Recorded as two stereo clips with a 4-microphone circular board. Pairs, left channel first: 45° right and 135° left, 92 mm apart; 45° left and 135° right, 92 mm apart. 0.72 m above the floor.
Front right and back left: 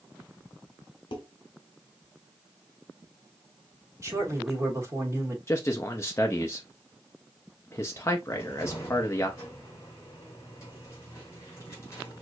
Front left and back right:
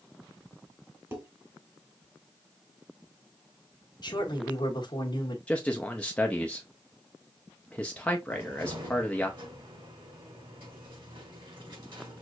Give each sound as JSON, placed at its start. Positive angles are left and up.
{"t": 1.1, "sound": "dishes clattering", "azimuth_deg": -75, "distance_m": 1.8}
{"t": 4.0, "sound": "a man speaking", "azimuth_deg": 80, "distance_m": 1.2}
{"t": 5.5, "sound": "a man speaking", "azimuth_deg": -20, "distance_m": 0.6}
{"t": 8.3, "sound": "a cupboard door", "azimuth_deg": -100, "distance_m": 3.5}